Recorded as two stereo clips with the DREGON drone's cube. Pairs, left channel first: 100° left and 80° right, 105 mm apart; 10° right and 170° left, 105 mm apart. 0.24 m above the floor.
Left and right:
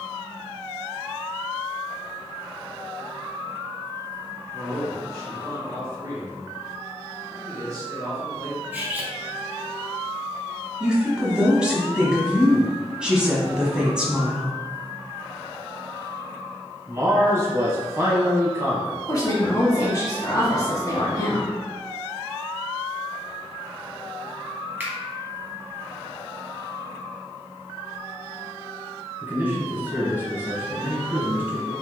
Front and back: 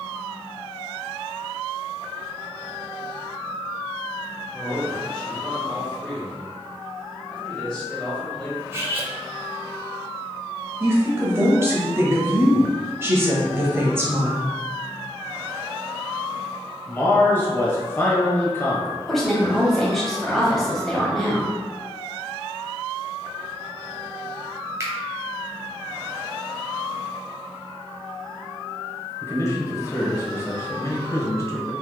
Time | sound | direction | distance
4.5 | a man speaking | 85° right | 1.8 m
8.7 | cutlery clinking | 140° right | 0.9 m
10.8 | a woman speaking | 150° right | 1.0 m
16.9 | a man speaking | 55° right | 1.1 m
19.1 | a woman speaking | 75° left | 1.3 m
24.8 | a finger snap | 140° right | 0.9 m
29.2 | a man speaking | 30° right | 1.0 m